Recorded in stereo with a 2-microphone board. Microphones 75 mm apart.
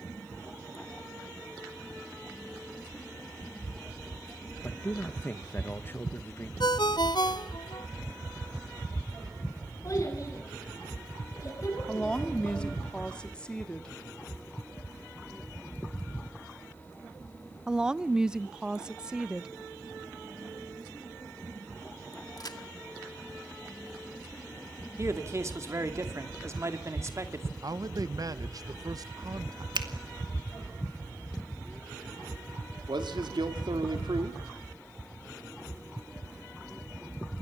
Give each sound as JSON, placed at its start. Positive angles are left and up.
{"t": 4.6, "sound": "a man speaking", "side_deg": 25, "distance_m": 1.3}
{"t": 6.6, "sound": "a ringtone", "side_deg": 65, "distance_m": 0.7}
{"t": 9.8, "sound": "a child speaking", "side_deg": 45, "distance_m": 9.0}
{"t": 11.9, "sound": "a woman speaking", "side_deg": 10, "distance_m": 2.0}
{"t": 17.7, "sound": "a woman speaking", "side_deg": -10, "distance_m": 0.7}
{"t": 22.4, "sound": "a crack", "side_deg": 55, "distance_m": 1.9}
{"t": 25.0, "sound": "a man speaking", "side_deg": -40, "distance_m": 2.5}
{"t": 27.6, "sound": "a man speaking", "side_deg": -50, "distance_m": 0.9}
{"t": 29.8, "sound": "a finger snap", "side_deg": -80, "distance_m": 2.5}
{"t": 32.9, "sound": "a man speaking", "side_deg": -80, "distance_m": 3.0}